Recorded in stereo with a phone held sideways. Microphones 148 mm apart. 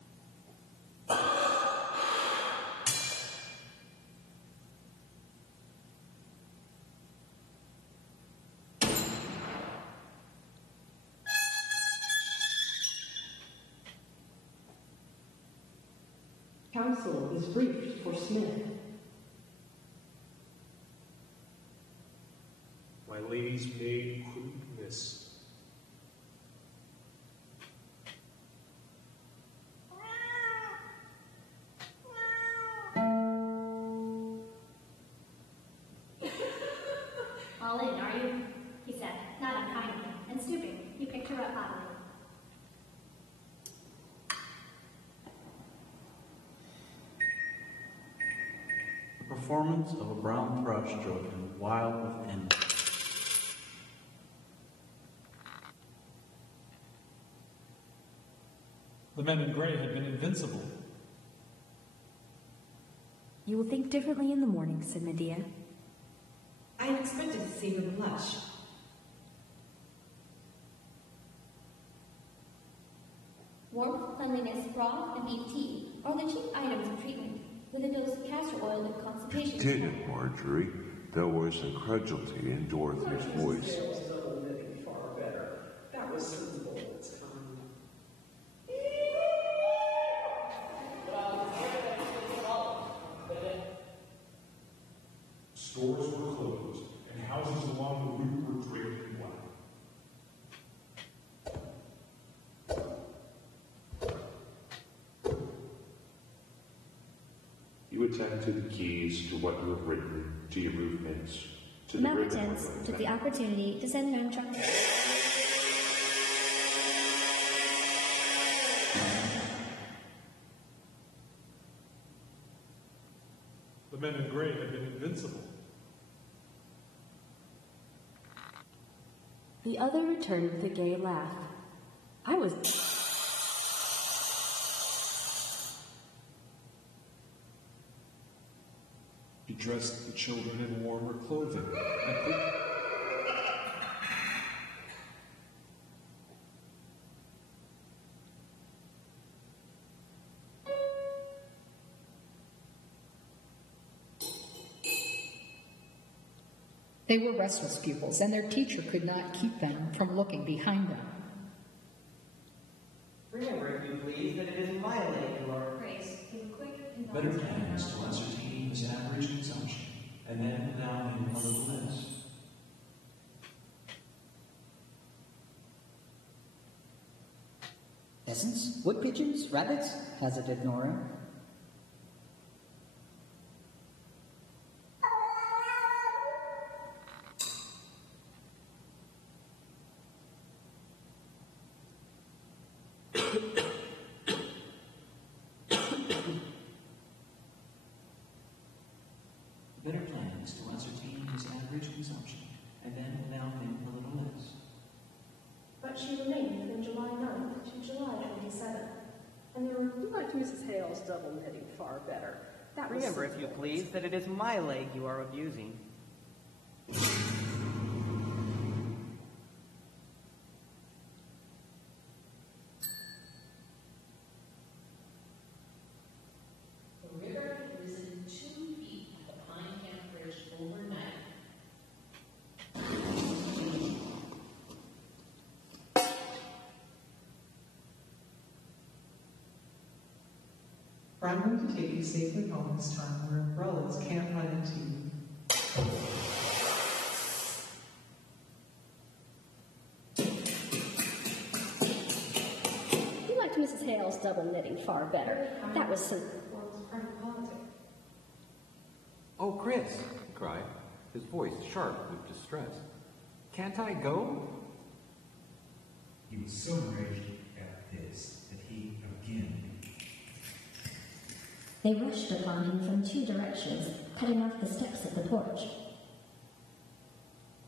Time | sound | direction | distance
1.1 | breathing | 50° right (ahead or behind) | 2.5 m
2.9 | dishes clattering | 5° right (ahead or behind) | 3 m
8.8 | a gunshot | 60° right (ahead or behind) | 1.1 m
11.3 | a squeak | 10° right (ahead or behind) | 0.8 m
16.7 | a woman speaking | 55° right (ahead or behind) | 1.8 m
23.1 | a man speaking | 20° right (ahead or behind) | 1.1 m
29.9 | a cat meowing | 40° left (ahead or behind) | 0.9 m
33.0 | a guitar | 45° right (ahead or behind) | 1.0 m
35.9 | a giggle | 40° right (ahead or behind) | 4 m
37.6 | a woman speaking | 10° left (ahead or behind) | 3 m
43.6 | a pop | 15° right (ahead or behind) | 0.6 m
45.3 | a microwave | 25° left (ahead or behind) | 1.4 m
49.2 | a man speaking | 5° right (ahead or behind) | 1.6 m
52.5 | a dropped coin | 35° left (ahead or behind) | 0.5 m
59.2 | a man speaking | 35° left (ahead or behind) | 1.0 m
63.5 | a woman speaking | 10° right (ahead or behind) | 0.6 m
66.8 | a woman speaking | 70° right (ahead or behind) | 2.0 m
73.7 | a woman speaking | 60° right (ahead or behind) | 1.7 m
79.3 | a man speaking | 20° right (ahead or behind) | 0.6 m
82.9 | a woman speaking | 80° right | 3.5 m
88.7 | a shout | 35° right (ahead or behind) | 2.5 m
95.6 | a man speaking | 45° right (ahead or behind) | 5 m
101.5 | a whoosh | 5° left (ahead or behind) | 1.2 m
107.9 | a man speaking | 70° right (ahead or behind) | 2 m
112.0 | a woman speaking | 50° right (ahead or behind) | 0.8 m
114.5 | a blender | 70° right (ahead or behind) | 2.5 m
118.9 | a cupboard door | 35° right (ahead or behind) | 5 m
123.9 | a man speaking | 5° right (ahead or behind) | 1.0 m
129.7 | a woman speaking | 30° right (ahead or behind) | 0.7 m
132.6 | a hiss | 50° right (ahead or behind) | 1.0 m
139.5 | a man speaking | 55° right (ahead or behind) | 1.0 m
141.4 | laughter | 35° right (ahead or behind) | 2 m
143.7 | a clink | 80° right | 3.5 m
150.7 | a piano | 5° left (ahead or behind) | 4 m
154.2 | cutlery clinking | 5° right (ahead or behind) | 5 m
157.1 | a woman speaking | 60° right (ahead or behind) | 0.6 m
163.3 | a man speaking | 20° right (ahead or behind) | 4.5 m
165.7 | a woman speaking | centre (ahead or behind) | 5 m
167.1 | a man speaking | 35° right (ahead or behind) | 4.5 m
171.3 | keys jangling | 45° right (ahead or behind) | 5 m
178.3 | a man speaking | 35° right (ahead or behind) | 0.7 m
185.0 | a scream | 80° right | 2 m
187.4 | chewing | 10° right (ahead or behind) | 3.5 m
193.1 | a cough | 5° left (ahead or behind) | 0.9 m
199.8 | a man speaking | 80° right | 2 m
205.8 | a woman speaking | 15° right (ahead or behind) | 4.5 m
210.0 | a woman speaking | 25° right (ahead or behind) | 1.0 m
212.9 | a man speaking | 10° right (ahead or behind) | 0.5 m
216.9 | a splash | 50° right (ahead or behind) | 4.5 m
222.8 | a bell | 25° left (ahead or behind) | 1.2 m
227.0 | a woman speaking | 50° right (ahead or behind) | 5 m
232.8 | a zipper | 40° right (ahead or behind) | 0.9 m
236.0 | a snare drum | 20° left (ahead or behind) | 0.6 m
241.2 | a woman speaking | centre (ahead or behind) | 5 m
245.5 | a splash | 55° right (ahead or behind) | 5 m
250.2 | running footsteps | 35° right (ahead or behind) | 2.5 m
253.3 | a woman speaking | 40° right (ahead or behind) | 0.6 m
255.2 | a woman speaking | 20° right (ahead or behind) | 5 m
259.4 | a man speaking | 10° right (ahead or behind) | 0.9 m
266.3 | a man speaking | 85° right | 4.5 m
269.8 | crushing | 5° right (ahead or behind) | 2.5 m
271.8 | a woman speaking | 30° left (ahead or behind) | 1.2 m